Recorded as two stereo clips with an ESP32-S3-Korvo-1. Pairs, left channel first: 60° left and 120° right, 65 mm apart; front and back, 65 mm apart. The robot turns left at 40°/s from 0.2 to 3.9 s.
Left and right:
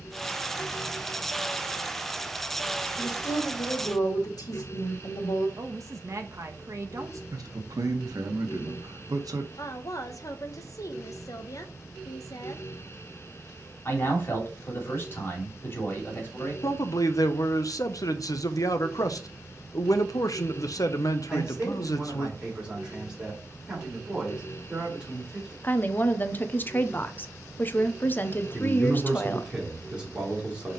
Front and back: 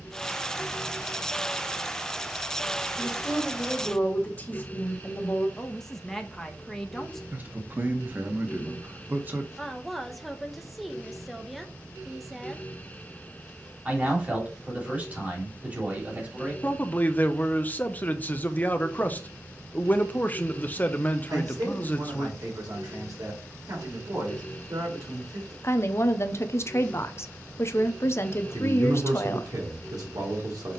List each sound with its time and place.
3.0 s a woman speaking: 100° left, 2.5 m; by 5.5 s 65° left, 2.5 m
5.6 s a woman speaking: 85° right, 1.0 m
7.3 s a man speaking: 120° right, 1.4 m
9.6 s a woman speaking: 90° left, 1.1 m
13.8 s a man speaking: 115° left, 3 m
16.6 s a man speaking: 60° left, 0.8 m
21.3 s a man speaking: 165° left, 4.5 m
25.6 s a woman speaking: 15° left, 0.7 m
28.5 s a man speaking: 170° left, 3 m